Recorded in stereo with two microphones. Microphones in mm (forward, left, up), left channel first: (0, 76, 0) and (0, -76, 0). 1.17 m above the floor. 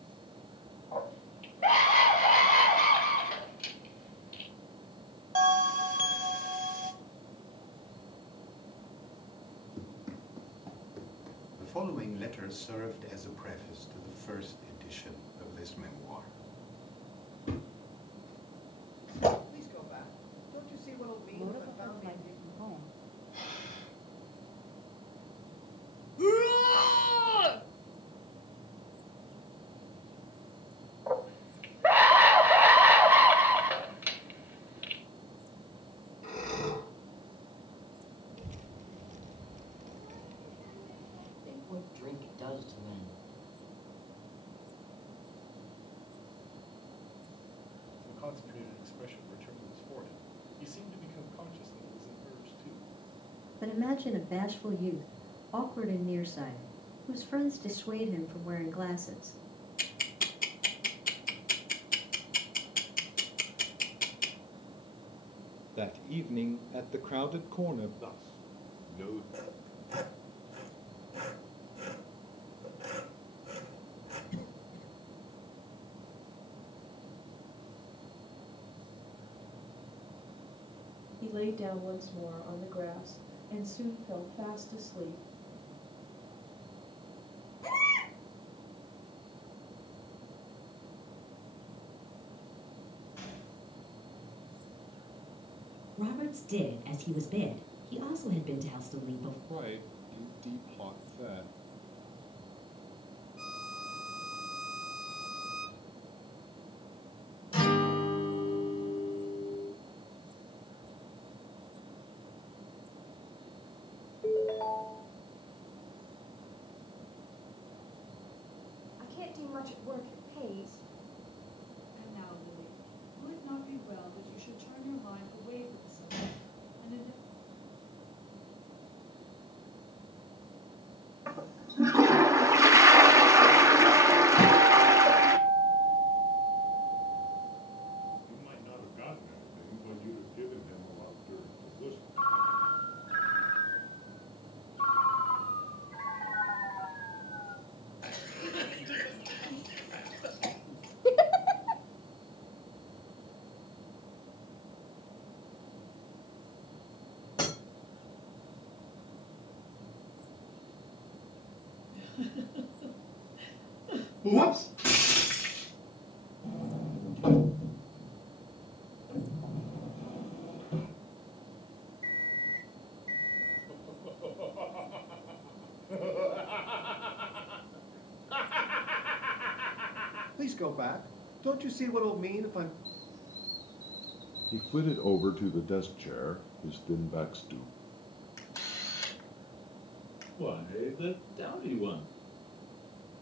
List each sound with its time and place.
0.9 s a scream: 45° left (ahead or behind), 2.5 m; by 4.5 s 80° left, 4 m
5.3 s a bell: 65° right (ahead or behind), 1.4 m
9.8 s running footsteps: 30° right (ahead or behind), 2.5 m; by 11.4 s 5° right (ahead or behind), 3 m
11.6 s a man speaking: 5° left (ahead or behind), 2.5 m
17.5 s a thud: 55° left (ahead or behind), 5.5 m
19.5 s a man speaking: 70° left (ahead or behind), 2 m
21.3 s a woman speaking: 60° right (ahead or behind), 1.0 m
23.3 s breathing: 65° left (ahead or behind), 3.5 m
26.2 s a shout: 65° left (ahead or behind), 1.1 m
31.1 s a scream: 15° right (ahead or behind), 1.4 m
36.2 s breathing: 55° left (ahead or behind), 2.5 m
38.4 s a child speaking: 55° right (ahead or behind), 0.6 m
41.5 s a man speaking: 30° right (ahead or behind), 4.5 m
48.0 s a man speaking: 5° right (ahead or behind), 2.5 m
53.6 s a woman speaking: 15° right (ahead or behind), 1.7 m
59.8 s ticking: 70° left (ahead or behind), 1.0 m
65.8 s a man speaking: 50° right (ahead or behind), 0.8 m
68.0 s a man speaking: 5° right (ahead or behind), 1.1 m
69.3 s sawing: 45° right (ahead or behind), 1.5 m
74.3 s a cough: 70° left (ahead or behind), 0.9 m
81.2 s a woman speaking: 20° right (ahead or behind), 4.5 m
87.6 s a baby crying: 25° left (ahead or behind), 7 m
93.2 s a gunshot: 15° left (ahead or behind), 5.5 m
96.0 s a woman speaking: 50° right (ahead or behind), 3.5 m
99.5 s a man speaking: 45° right (ahead or behind), 0.9 m
103.4 s a violin: 5° right (ahead or behind), 1.6 m
107.5 s a guitar: 35° left (ahead or behind), 7 m
114.2 s a ringtone: 20° left (ahead or behind), 1.5 m
119.0 s a woman speaking: 20° right (ahead or behind), 1.8 m
122.0 s a woman speaking: 40° left (ahead or behind), 5.5 m
126.1 s a gunshot: 70° left (ahead or behind), 4.5 m
131.3 s a toilet flushing: 20° right (ahead or behind), 0.5 m
134.4 s a guitar: 40° left (ahead or behind), 7 m
138.3 s a man speaking: 70° left (ahead or behind), 2.5 m
142.2 s a ringtone: 50° left (ahead or behind), 1.6 m
148.0 s a cough: 75° left (ahead or behind), 1.5 m
151.1 s a giggle: 25° left (ahead or behind), 0.6 m
157.4 s breaking glass: 30° left (ahead or behind), 7 m
161.9 s a giggle: 50° right (ahead or behind), 2.5 m
164.2 s breaking glass: 15° left (ahead or behind), 6 m
166.4 s a sliding door: 40° left (ahead or behind), 5.5 m
172.0 s an alarm clock: 30° left (ahead or behind), 7 m
173.7 s laughter: 10° left (ahead or behind), 3 m
180.4 s a man speaking: 70° right (ahead or behind), 1.6 m
182.8 s a squeak: 20° right (ahead or behind), 1.0 m
184.5 s a man speaking: 40° left (ahead or behind), 0.6 m
188.4 s a camera shutter: 20° left (ahead or behind), 3 m
190.4 s a man speaking: 45° left (ahead or behind), 2.5 m